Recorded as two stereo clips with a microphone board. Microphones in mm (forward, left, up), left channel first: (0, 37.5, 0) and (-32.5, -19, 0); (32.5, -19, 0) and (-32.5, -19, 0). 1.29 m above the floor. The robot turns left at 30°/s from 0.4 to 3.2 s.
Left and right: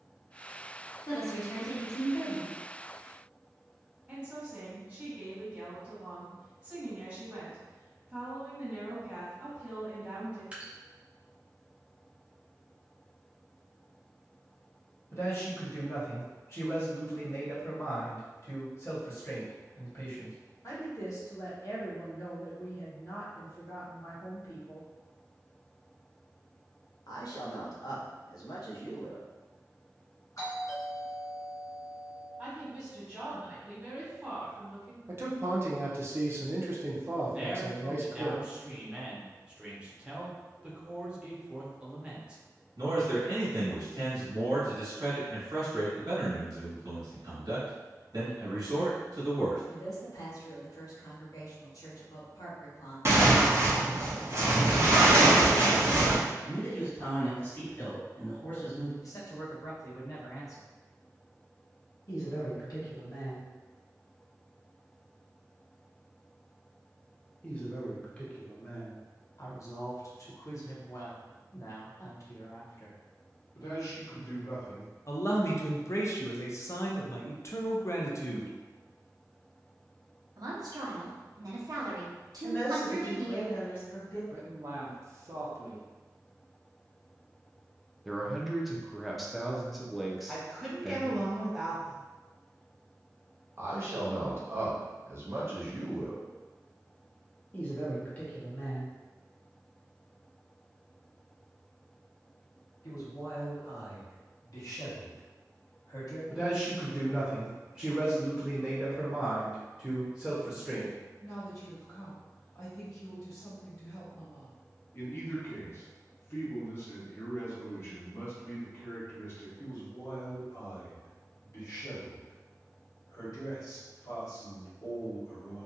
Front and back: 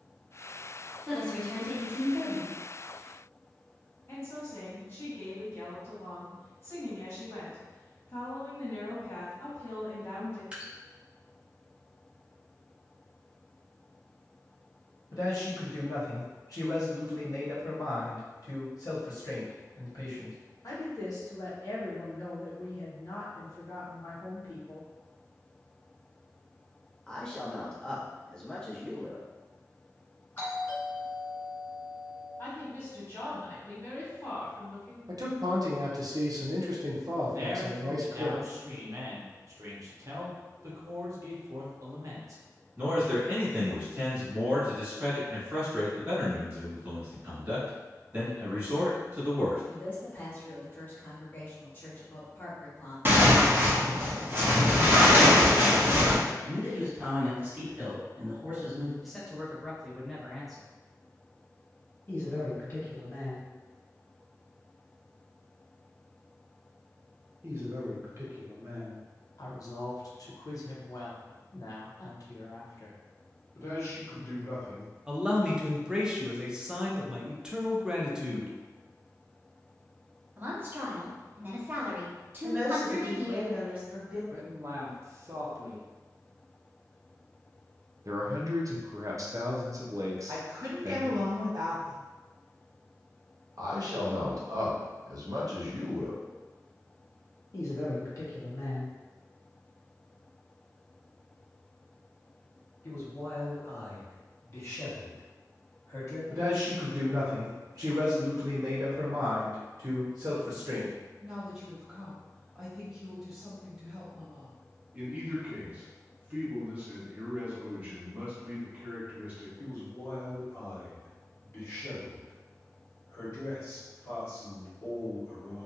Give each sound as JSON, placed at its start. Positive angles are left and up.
{"t": 1.1, "sound": "a woman speaking", "azimuth_deg": 85, "distance_m": 0.8}
{"t": 4.1, "sound": "a woman speaking", "azimuth_deg": -50, "distance_m": 1.4}
{"t": 10.5, "sound": "dripping", "azimuth_deg": -145, "distance_m": 0.7}
{"t": 15.1, "sound": "a man speaking", "azimuth_deg": 20, "distance_m": 1.0}
{"t": 20.6, "sound": "a woman speaking", "azimuth_deg": 30, "distance_m": 0.8}
{"t": 27.1, "sound": "a man speaking", "azimuth_deg": 75, "distance_m": 0.8}
{"t": 30.4, "sound": "a doorbell", "azimuth_deg": 50, "distance_m": 1.8}
{"t": 32.4, "sound": "a woman speaking", "azimuth_deg": -45, "distance_m": 1.4}
{"t": 35.1, "sound": "a man speaking", "azimuth_deg": -170, "distance_m": 0.6}
{"t": 37.3, "sound": "a man speaking", "azimuth_deg": 165, "distance_m": 0.7}
{"t": 42.8, "sound": "a man speaking", "azimuth_deg": -120, "distance_m": 1.2}
{"t": 49.7, "sound": "a woman speaking", "azimuth_deg": 55, "distance_m": 0.9}
{"t": 53.0, "sound": "tearing paper", "azimuth_deg": -140, "distance_m": 0.6}
{"t": 56.4, "sound": "a man speaking", "azimuth_deg": 125, "distance_m": 1.5}
{"t": 59.0, "sound": "a man speaking", "azimuth_deg": 90, "distance_m": 0.9}
{"t": 62.1, "sound": "a man speaking", "azimuth_deg": 50, "distance_m": 1.6}
{"t": 67.4, "sound": "a man speaking", "azimuth_deg": 130, "distance_m": 0.8}
{"t": 69.4, "sound": "a woman speaking", "azimuth_deg": 25, "distance_m": 0.8}
{"t": 73.5, "sound": "a man speaking", "azimuth_deg": 40, "distance_m": 1.1}
{"t": 75.1, "sound": "a man speaking", "azimuth_deg": 105, "distance_m": 0.5}
{"t": 80.4, "sound": "a woman speaking", "azimuth_deg": -125, "distance_m": 0.7}
{"t": 82.4, "sound": "a woman speaking", "azimuth_deg": 110, "distance_m": 1.3}
{"t": 84.3, "sound": "a man speaking", "azimuth_deg": -150, "distance_m": 0.6}
{"t": 88.0, "sound": "a man speaking", "azimuth_deg": 150, "distance_m": 0.5}
{"t": 90.3, "sound": "a woman speaking", "azimuth_deg": 155, "distance_m": 0.9}
{"t": 93.6, "sound": "a man speaking", "azimuth_deg": -170, "distance_m": 0.8}
{"t": 97.5, "sound": "a man speaking", "azimuth_deg": 5, "distance_m": 0.7}
{"t": 102.8, "sound": "a man speaking", "azimuth_deg": 40, "distance_m": 1.2}
{"t": 106.3, "sound": "a man speaking", "azimuth_deg": 150, "distance_m": 0.7}
{"t": 111.2, "sound": "a woman speaking", "azimuth_deg": 95, "distance_m": 1.3}
{"t": 114.9, "sound": "a man speaking", "azimuth_deg": 115, "distance_m": 0.9}
{"t": 119.6, "sound": "a man speaking", "azimuth_deg": 40, "distance_m": 1.2}